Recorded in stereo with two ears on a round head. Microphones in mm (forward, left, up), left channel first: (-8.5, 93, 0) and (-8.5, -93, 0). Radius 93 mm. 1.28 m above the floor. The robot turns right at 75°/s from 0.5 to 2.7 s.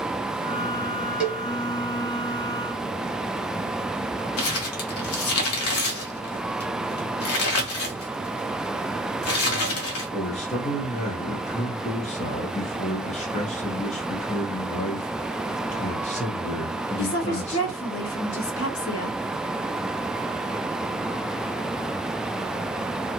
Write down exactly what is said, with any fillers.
Stubborn men would come closer before the stress of this recurring life to singular. He suffers dreadfully from dyspepsia.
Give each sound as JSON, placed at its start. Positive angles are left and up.
{"t": 1.2, "sound": "a cowbell", "side_deg": -5, "distance_m": 0.9}
{"t": 4.4, "sound": "crumpling", "side_deg": 80, "distance_m": 1.0}
{"t": 10.1, "sound": "a man speaking", "side_deg": 35, "distance_m": 1.1}
{"t": 17.0, "sound": "a woman speaking", "side_deg": 75, "distance_m": 0.9}